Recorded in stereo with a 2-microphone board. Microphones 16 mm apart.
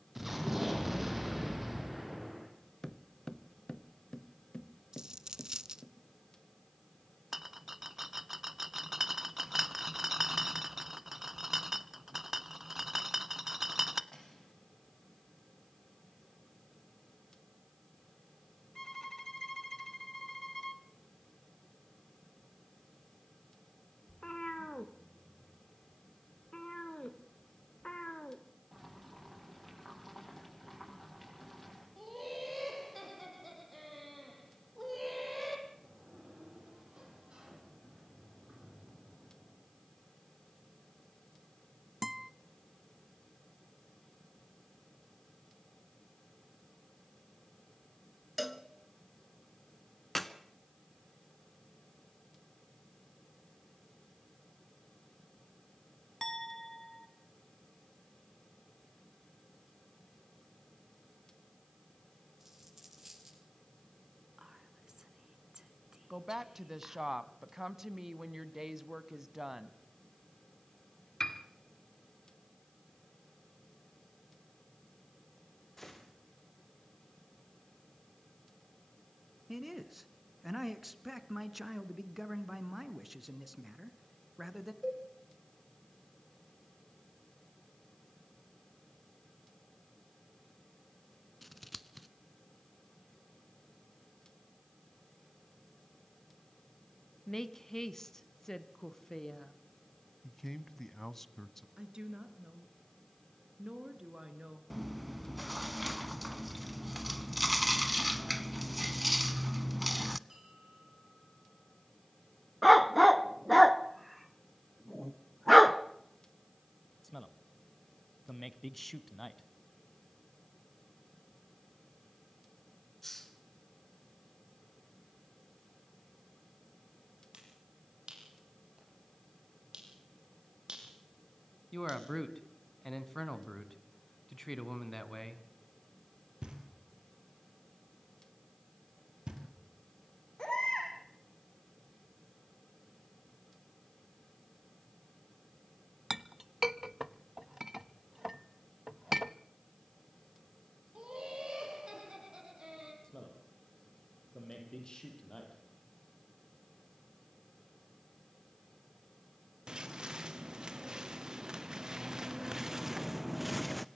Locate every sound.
0.1 s an explosion: 20° right (ahead or behind), 6 m
2.8 s footsteps: 30° left (ahead or behind), 1.5 m; by 5.9 s 80° left, 3 m
4.9 s a dropped coin: 50° right (ahead or behind), 0.7 m
7.3 s a rattle: 20° right (ahead or behind), 0.8 m
14.1 s cutlery clinking: 45° left (ahead or behind), 6 m
18.8 s a violin: 35° left (ahead or behind), 1.1 m
24.1 s a cat meowing: 90° left, 2.5 m
28.7 s boiling: 10° left (ahead or behind), 6.5 m
32.0 s laughter: 5° right (ahead or behind), 6.5 m
35.7 s a sliding door: 70° right (ahead or behind), 8 m
42.0 s a guitar: 10° right (ahead or behind), 0.5 m
48.4 s a cowbell: 5° left (ahead or behind), 1.5 m
50.1 s a clap: 10° left (ahead or behind), 1.5 m
56.2 s a clink: 35° left (ahead or behind), 1.4 m
62.4 s a dropped coin: 20° right (ahead or behind), 7 m
64.4 s whispering: 35° right (ahead or behind), 2.5 m
66.1 s a woman speaking: 20° right (ahead or behind), 1.2 m
71.2 s a piano: 45° left (ahead or behind), 1.9 m
75.8 s a gunshot: 10° left (ahead or behind), 6.5 m
79.5 s a man speaking: 5° right (ahead or behind), 1.7 m
84.8 s a cowbell: 30° right (ahead or behind), 6.5 m
91.4 s scissors: 10° left (ahead or behind), 0.9 m
97.3 s a woman speaking: 35° left (ahead or behind), 1.3 m
100.2 s a man speaking: 25° left (ahead or behind), 1.2 m
101.8 s a woman speaking: 60° right (ahead or behind), 2.5 m
104.7 s chewing: 5° left (ahead or behind), 0.6 m
110.3 s a bell: 30° right (ahead or behind), 10 m
112.6 s a dog barking: 10° left (ahead or behind), 1.1 m
117.0 s a man speaking: 15° left (ahead or behind), 1.1 m
123.0 s a hiss: 20° left (ahead or behind), 2.5 m
127.3 s a finger snap: 75° right (ahead or behind), 7 m
131.7 s a man speaking: 20° left (ahead or behind), 1.7 m
136.4 s knocking: 70° right (ahead or behind), 5 m
140.4 s a baby crying: 65° left (ahead or behind), 9 m
146.1 s a clink: 20° right (ahead or behind), 0.7 m
150.9 s laughter: 70° right (ahead or behind), 8.5 m
153.0 s a man speaking: 50° left (ahead or behind), 6.5 m
159.7 s footsteps: 75° right (ahead or behind), 2.5 m; by 163.9 s centre (ahead or behind), 0.8 m